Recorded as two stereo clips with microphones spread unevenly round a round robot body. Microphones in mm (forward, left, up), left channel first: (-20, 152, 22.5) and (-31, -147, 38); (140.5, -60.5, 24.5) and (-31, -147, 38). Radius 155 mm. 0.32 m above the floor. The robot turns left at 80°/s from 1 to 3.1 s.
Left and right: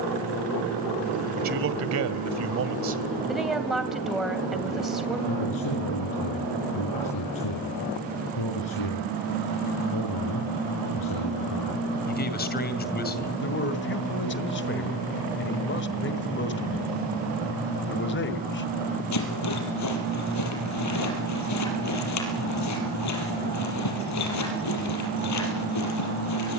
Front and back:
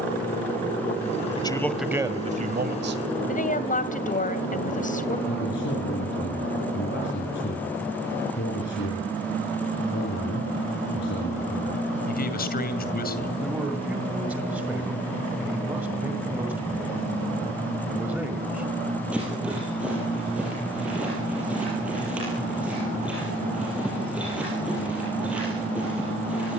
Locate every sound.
1.4 s a man speaking: 30° right, 1.9 m; by 3.0 s 160° right, 1.9 m
3.3 s a woman speaking: straight ahead, 2.5 m
5.3 s a man speaking: 70° left, 4.5 m
12.1 s a man speaking: 40° left, 2.5 m
13.4 s a man speaking: 120° left, 1.5 m
19.1 s a rattle: 120° left, 5 m